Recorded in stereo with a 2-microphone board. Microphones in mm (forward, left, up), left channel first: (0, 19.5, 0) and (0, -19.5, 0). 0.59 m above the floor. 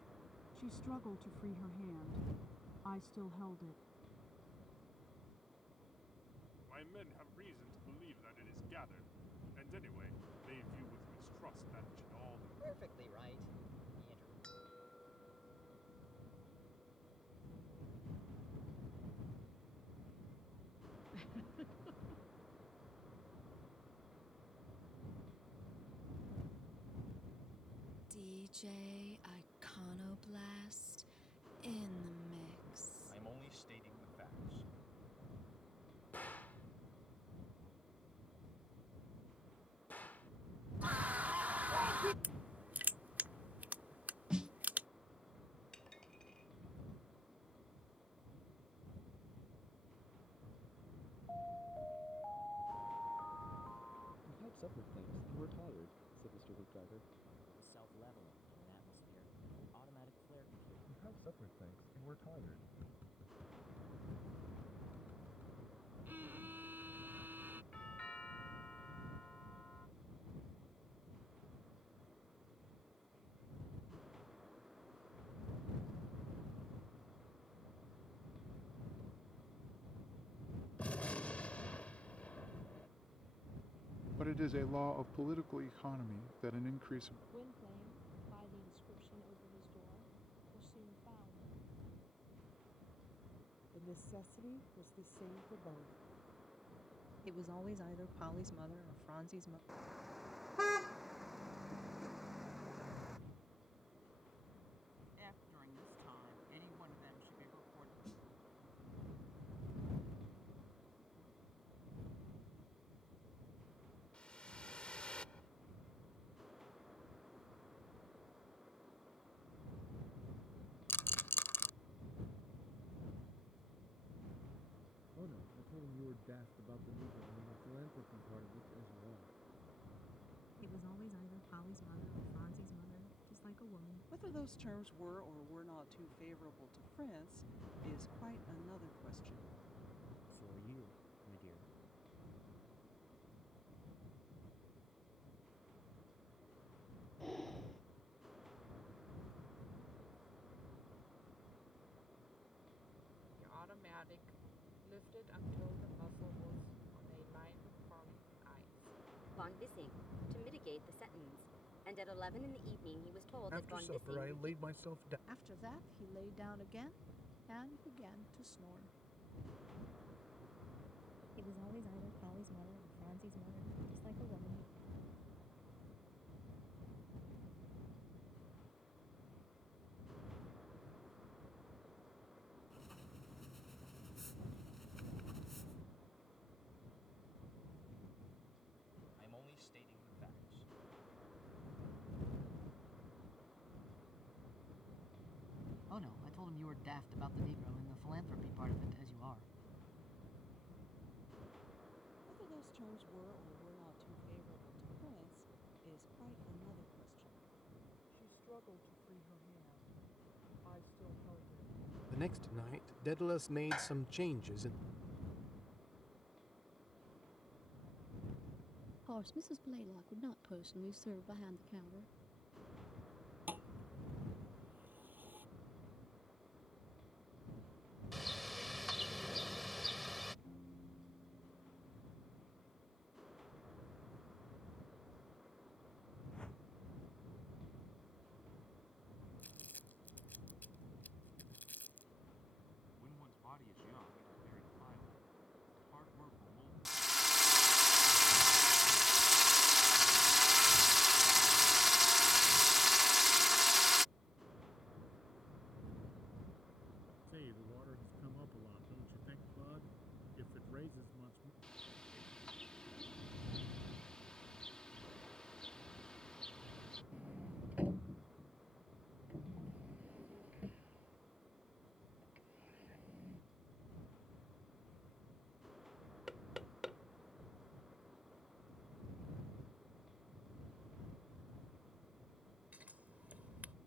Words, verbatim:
She struggled to free her hand. I still held it. My men have reason to believe that it is gathered. And anyway, they view with mistrust that which in all... Perfectly right. D J Iconoblast in the mix. I'm only stating the facts. We've had several claims. We're tired, said Mister Hoopdriver. Self-leveling in an atmosphere. Automatic flare computer. We have suffered, thanks, and we're tired. But it is a law of political economy that an increase of Gwynplaine, by the inscription over his door, was soon found. The necessity was the same for both. It was always either Polly's mother or Phronsie mother. If during this time any one of them should be reported. Oh no, I told him you were daft about the movement and the philanthropy part of it as well. It was always either Polly's mother or Phronsie mother, just like a woman. Whether those terms were or were not too favorable to France is quite another question. For you, my dear. The automatic lifted until the muzzle was on a line with Farley's eyes. Von Bissing, to mitigate the sentence. And at eleven in the evening, he was told After that Von supper, Bissing... I laid myself down. After that, he lay down again and began to snore. It was always either Polly's mother or Phronsie mother, just like a woman. Stating the facts. Oh no, I told him you were daft about the Negro and the philanthropy part of it, as you are. Whether those terms were or were not too favorable to Prince is quite another question. She struggled to free her hand. I still held it. The next night, Daedalus made some changes in... Of course, Missus Blaylock would not personally serve behind the counter. When one's body is young, it is very pliable. Hard work will mold it. Raises much more.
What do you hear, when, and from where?
0.6 s a woman speaking: 10° left (ahead or behind)
6.7 s a man speaking: 10° left (ahead or behind)
12.6 s a man speaking: 15° right (ahead or behind)
14.4 s a bell: 20° left (ahead or behind)
21.1 s a giggle: 15° left (ahead or behind)
28.1 s a woman speaking: 20° right (ahead or behind)
33.1 s a man speaking: 5° right (ahead or behind)
36.1 s a gunshot: 45° left (ahead or behind)
40.8 s a scream: 40° right (ahead or behind)
42.2 s crushing: 45° right (ahead or behind)
44.3 s a snare drum: 25° right (ahead or behind)
45.7 s dishes clattering: 20° left (ahead or behind)
51.3 s an alarm: 10° left (ahead or behind)
54.3 s a man speaking: 30° left (ahead or behind)
57.5 s a man speaking: 75° left (ahead or behind)
60.9 s a man speaking: 45° left (ahead or behind)
62.8 s tapping: 55° right (ahead or behind)
66.0 s a violin: 55° right (ahead or behind)
67.7 s a doorbell: 30° left (ahead or behind)
80.8 s a gunshot: 35° left (ahead or behind)
84.2 s a man speaking: 25° right (ahead or behind)
87.3 s a woman speaking: 20° right (ahead or behind)
93.7 s a woman speaking: 70° left (ahead or behind)
97.2 s a woman speaking: 20° right (ahead or behind)
99.7 s a car horn: 5° right (ahead or behind)
105.2 s a woman speaking: 70° right (ahead or behind)
108.0 s a snare drum: 10° left (ahead or behind)
114.1 s a whoosh: 25° left (ahead or behind)
120.9 s a rattle: 85° left
125.2 s a man speaking: 75° right (ahead or behind)
130.6 s a woman speaking: 70° left (ahead or behind)
134.1 s a woman speaking: 20° left (ahead or behind)
140.3 s a man speaking: 65° left (ahead or behind)
147.2 s breathing: 5° left (ahead or behind)
153.4 s a woman speaking: 40° right (ahead or behind)
159.4 s a woman speaking: 30° left (ahead or behind)
163.5 s a man speaking: 65° right (ahead or behind)
165.3 s a woman speaking: 10° right (ahead or behind)
171.3 s a woman speaking: 60° right (ahead or behind)
182.7 s writing: 5° left (ahead or behind)
189.2 s a man speaking: centre (ahead or behind)
195.9 s a man speaking: 20° right (ahead or behind)
202.3 s a woman speaking: centre (ahead or behind)
208.1 s a woman speaking: 55° left (ahead or behind)
212.1 s a man speaking: 5° left (ahead or behind)
213.7 s a clap: 15° left (ahead or behind)
219.1 s a woman speaking: 25° right (ahead or behind)
223.5 s a thud: 50° right (ahead or behind)
228.1 s a bird: centre (ahead or behind)
230.4 s a piano: 75° left (ahead or behind)
236.3 s a whoosh: 25° left (ahead or behind)
239.4 s crumpling: 50° left (ahead or behind)
243.0 s a man speaking: 30° left (ahead or behind)
246.8 s a drill: 5° right (ahead or behind)
257.3 s a man speaking: 65° right (ahead or behind)
261.6 s a bird: 20° left (ahead or behind)
267.1 s a sliding door: 40° right (ahead or behind)
276.3 s knocking: 10° right (ahead or behind)
282.7 s scissors: 40° right (ahead or behind)